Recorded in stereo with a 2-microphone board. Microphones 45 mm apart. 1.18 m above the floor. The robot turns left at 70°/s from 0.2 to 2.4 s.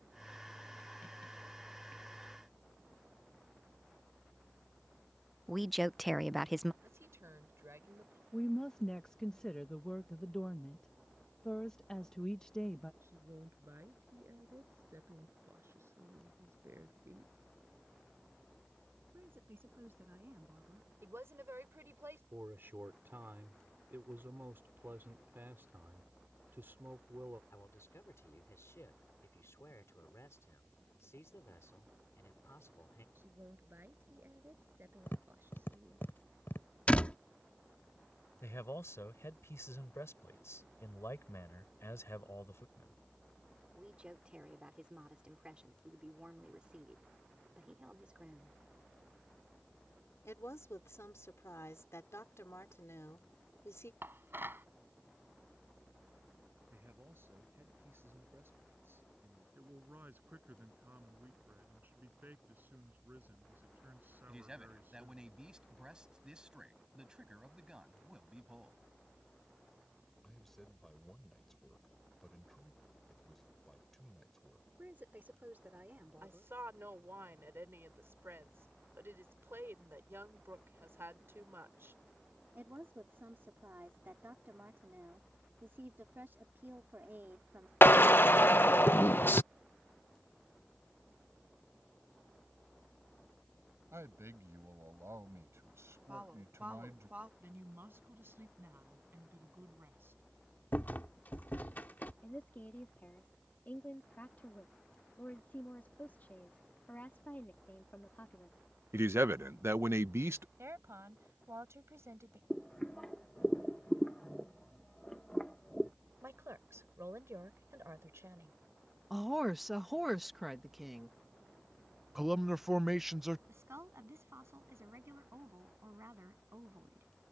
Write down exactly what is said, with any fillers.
We joked Terry about his mom. As he turned, dragging the... We must next consider the work of adornment. First, as to each day, but she won't bite, he added, stepping cautiously with his bare feet. Where is it they suppose that I am, Barbara? It wasn't a very pretty place. For a short time, it was a most pleasant pastime to smoke willow. I will discover to you his ship, if you swear to arrest him, seize the vessel, and if possible, hang... She won't bite, he added, stepping cautiously. They have also headpieces and breastplates, in like manner as have all the footmen. We joked Terry about his modest impression that he would be warmly received, but he held his ground. It was with some surprise that Doctor Martineau received... They have also headpieces and breastplates. It will rise quicker than common wheat bread and should be baked as soon as risen, as it turns sour. It is evident that when a beast breasts this string, the trigger of the gun will be pulled. I have said by one night's work, but in truth it was by two nights' work. Where is it they suppose that I am, Barbara? I saw no wine at any of the spreads, but it is plain that young Brooke has had too much. It was with some surprise that Doctor Martineau received a fresh appeal for aid from... I beg you will allow me to escort follow, you to follow, my... Follow. Then you must go to sleep now and get a good rest. In this gaiety of Paris, England cracked her whip. Lord Seymour's postchaise, harassed by a nickname from the populace. It is evident that when a beast... Thereupon, Walter presented the... My clerks, Roland York and Arthur Channing. A horse, a horse, cried the king. Columnar formations are... The skull of this fossil is a regular oval, or rather, ovoid.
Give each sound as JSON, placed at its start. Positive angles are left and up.
{"t": 5.5, "sound": "a woman speaking", "side_deg": 0}
{"t": 6.8, "sound": "a woman speaking", "side_deg": -85}
{"t": 8.3, "sound": "a woman speaking", "side_deg": 15}
{"t": 13.0, "sound": "a woman speaking", "side_deg": -70}
{"t": 19.1, "sound": "a woman speaking", "side_deg": -55}
{"t": 21.0, "sound": "a woman speaking", "side_deg": -70}
{"t": 22.3, "sound": "a man speaking", "side_deg": -55}
{"t": 27.5, "sound": "a man speaking", "side_deg": 80}
{"t": 33.1, "sound": "a woman speaking", "side_deg": -55}
{"t": 35.1, "sound": "tapping", "side_deg": 50}
{"t": 36.9, "sound": "a door slam", "side_deg": 25}
{"t": 38.4, "sound": "a man speaking", "side_deg": 75}
{"t": 43.7, "sound": "a woman speaking", "side_deg": -25}
{"t": 50.2, "sound": "a woman speaking", "side_deg": 85}
{"t": 54.0, "sound": "dishes clattering", "side_deg": -55}
{"t": 56.7, "sound": "a man speaking", "side_deg": -60}
{"t": 59.5, "sound": "a man speaking", "side_deg": -45}
{"t": 64.3, "sound": "a man speaking", "side_deg": -20}
{"t": 70.2, "sound": "a man speaking", "side_deg": 5}
{"t": 74.8, "sound": "a woman speaking", "side_deg": -40}
{"t": 76.2, "sound": "a woman speaking", "side_deg": -60}
{"t": 82.5, "sound": "a woman speaking", "side_deg": -55}
{"t": 87.8, "sound": "a drill", "side_deg": 55}
{"t": 93.9, "sound": "a man speaking", "side_deg": -90}
{"t": 96.1, "sound": "a woman speaking", "side_deg": -35}
{"t": 97.4, "sound": "a woman speaking", "side_deg": -55}
{"t": 100.7, "sound": "a rattle", "side_deg": 40}
{"t": 102.2, "sound": "a woman speaking", "side_deg": 40}
{"t": 108.9, "sound": "a man speaking", "side_deg": -70}
{"t": 110.6, "sound": "a woman speaking", "side_deg": -75}
{"t": 112.5, "sound": "boiling", "side_deg": 10}
{"t": 116.2, "sound": "a woman speaking", "side_deg": -80}
{"t": 119.1, "sound": "a woman speaking", "side_deg": -5}
{"t": 122.2, "sound": "a man speaking", "side_deg": -5}
{"t": 123.5, "sound": "a woman speaking", "side_deg": -75}